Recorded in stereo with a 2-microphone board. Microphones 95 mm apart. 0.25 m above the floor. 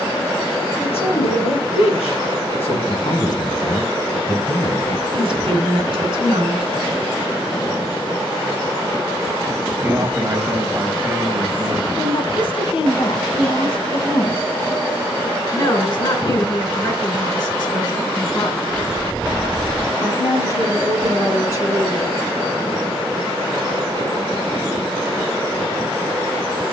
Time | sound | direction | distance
0.8 | a man speaking | 75° left (ahead or behind) | 5.5 m
2.9 | a man speaking | 45° left (ahead or behind) | 1.2 m
5.1 | a woman speaking | 50° right (ahead or behind) | 1.9 m
9.8 | a man speaking | 25° right (ahead or behind) | 1.6 m
12.0 | a woman speaking | 60° left (ahead or behind) | 1.8 m
15.5 | a woman speaking | 45° left (ahead or behind) | 3 m
18.7 | a sliding door | 10° left (ahead or behind) | 2 m
20.0 | a woman speaking | 35° left (ahead or behind) | 2.5 m